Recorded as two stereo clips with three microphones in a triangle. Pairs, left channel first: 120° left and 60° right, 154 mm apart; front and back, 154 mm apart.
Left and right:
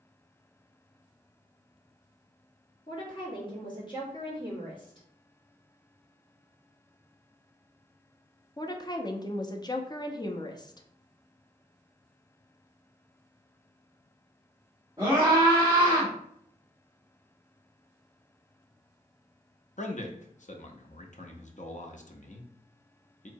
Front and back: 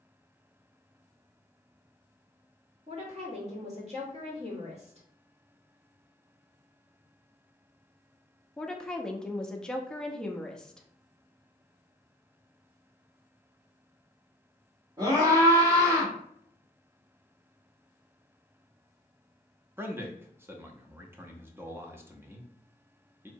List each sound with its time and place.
2.9 s a woman speaking: 165° left, 1.5 m
8.6 s a woman speaking: 80° left, 0.5 m
15.0 s a scream: 125° right, 1.5 m
19.8 s a man speaking: 110° left, 0.6 m